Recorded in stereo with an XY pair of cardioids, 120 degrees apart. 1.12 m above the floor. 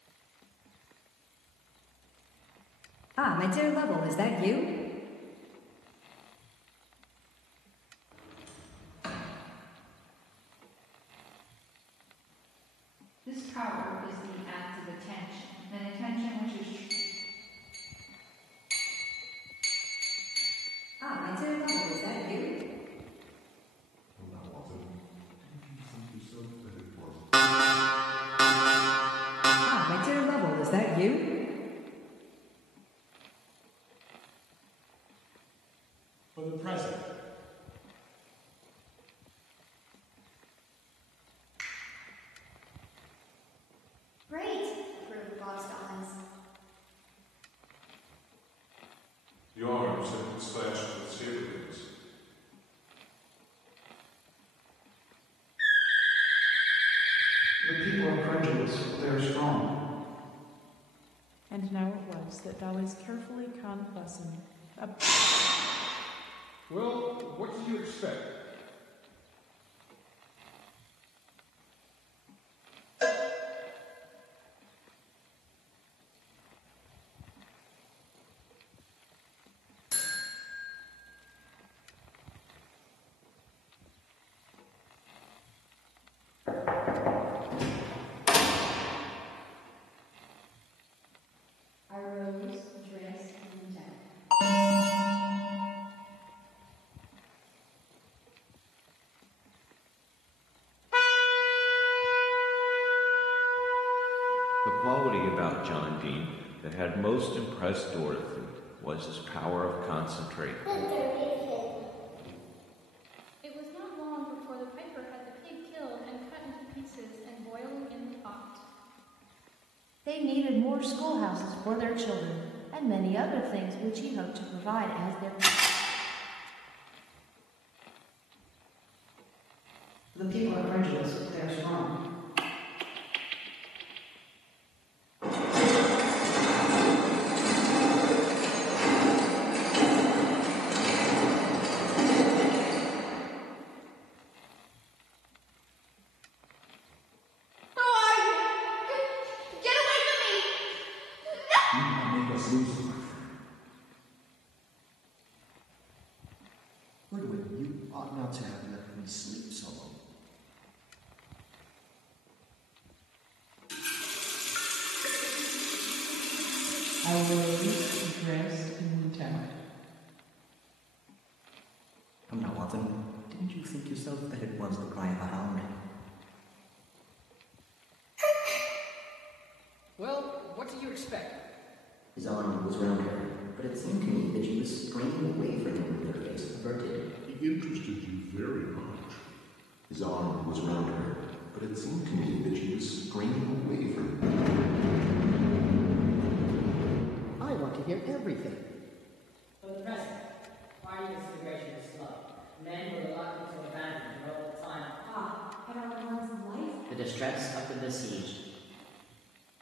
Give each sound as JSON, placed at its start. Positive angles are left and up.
{"t": 3.2, "sound": "a woman speaking", "azimuth_deg": 55, "distance_m": 0.8}
{"t": 8.1, "sound": "a sliding door", "azimuth_deg": 30, "distance_m": 1.8}
{"t": 13.3, "sound": "a woman speaking", "azimuth_deg": 5, "distance_m": 1.9}
{"t": 16.9, "sound": "a clink", "azimuth_deg": 35, "distance_m": 3.0}
{"t": 21.0, "sound": "a woman speaking", "azimuth_deg": 50, "distance_m": 2.5}
{"t": 24.1, "sound": "a man speaking", "azimuth_deg": 30, "distance_m": 3.0}
{"t": 27.3, "sound": "an alarm", "azimuth_deg": -5, "distance_m": 1.5}
{"t": 29.7, "sound": "a woman speaking", "azimuth_deg": 35, "distance_m": 0.6}
{"t": 36.4, "sound": "a man speaking", "azimuth_deg": -25, "distance_m": 2.0}
{"t": 41.6, "sound": "a finger snap", "azimuth_deg": -10, "distance_m": 2.5}
{"t": 44.3, "sound": "a woman speaking", "azimuth_deg": 35, "distance_m": 2.0}
{"t": 49.5, "sound": "a man speaking", "azimuth_deg": 65, "distance_m": 2.5}
{"t": 55.6, "sound": "a bird", "azimuth_deg": 20, "distance_m": 1.3}
{"t": 57.6, "sound": "a man speaking", "azimuth_deg": 50, "distance_m": 3.0}
{"t": 61.5, "sound": "a woman speaking", "azimuth_deg": 60, "distance_m": 0.6}
{"t": 65.0, "sound": "a camera shutter", "azimuth_deg": 50, "distance_m": 2.0}
{"t": 66.7, "sound": "a man speaking", "azimuth_deg": 65, "distance_m": 0.8}
{"t": 73.0, "sound": "a cowbell", "azimuth_deg": 25, "distance_m": 1.1}
{"t": 79.9, "sound": "a buzzer", "azimuth_deg": 60, "distance_m": 2.0}
{"t": 86.5, "sound": "knocking", "azimuth_deg": 50, "distance_m": 1.1}
{"t": 91.9, "sound": "a woman speaking", "azimuth_deg": 10, "distance_m": 1.8}
{"t": 94.3, "sound": "an alarm", "azimuth_deg": 55, "distance_m": 1.7}
{"t": 100.9, "sound": "a trumpet", "azimuth_deg": 65, "distance_m": 1.6}
{"t": 104.7, "sound": "a man speaking", "azimuth_deg": 20, "distance_m": 0.6}
{"t": 110.7, "sound": "a child speaking", "azimuth_deg": 40, "distance_m": 2.0}
{"t": 113.4, "sound": "a woman speaking", "azimuth_deg": -30, "distance_m": 1.4}
{"t": 120.1, "sound": "a woman speaking", "azimuth_deg": -55, "distance_m": 0.9}
{"t": 125.4, "sound": "a camera shutter", "azimuth_deg": -20, "distance_m": 0.8}
{"t": 130.2, "sound": "a man speaking", "azimuth_deg": 50, "distance_m": 2.5}
{"t": 132.4, "sound": "a crack", "azimuth_deg": -65, "distance_m": 0.5}
{"t": 135.2, "sound": "crushing", "azimuth_deg": -5, "distance_m": 2.5}
{"t": 147.8, "sound": "a shout", "azimuth_deg": -20, "distance_m": 0.9}
{"t": 151.7, "sound": "a man speaking", "azimuth_deg": 45, "distance_m": 0.9}
{"t": 157.1, "sound": "a man speaking", "azimuth_deg": -35, "distance_m": 1.3}
{"t": 163.7, "sound": "a running tap", "azimuth_deg": 50, "distance_m": 1.1}
{"t": 167.0, "sound": "a woman speaking", "azimuth_deg": -65, "distance_m": 0.8}
{"t": 172.3, "sound": "a man speaking", "azimuth_deg": 5, "distance_m": 1.3}
{"t": 178.2, "sound": "a gasp", "azimuth_deg": -10, "distance_m": 1.4}
{"t": 180.0, "sound": "a man speaking", "azimuth_deg": 50, "distance_m": 0.8}
{"t": 182.2, "sound": "a man speaking", "azimuth_deg": 50, "distance_m": 2.0}
{"t": 187.3, "sound": "a man speaking", "azimuth_deg": -35, "distance_m": 1.8}
{"t": 189.9, "sound": "a man speaking", "azimuth_deg": 60, "distance_m": 1.8}
{"t": 194.2, "sound": "a sliding door", "azimuth_deg": 50, "distance_m": 0.7}
{"t": 197.4, "sound": "a man speaking", "azimuth_deg": -5, "distance_m": 0.7}
{"t": 199.6, "sound": "a man speaking", "azimuth_deg": 25, "distance_m": 3.0}
{"t": 205.0, "sound": "a woman speaking", "azimuth_deg": 30, "distance_m": 2.5}
{"t": 206.9, "sound": "a man speaking", "azimuth_deg": -15, "distance_m": 1.0}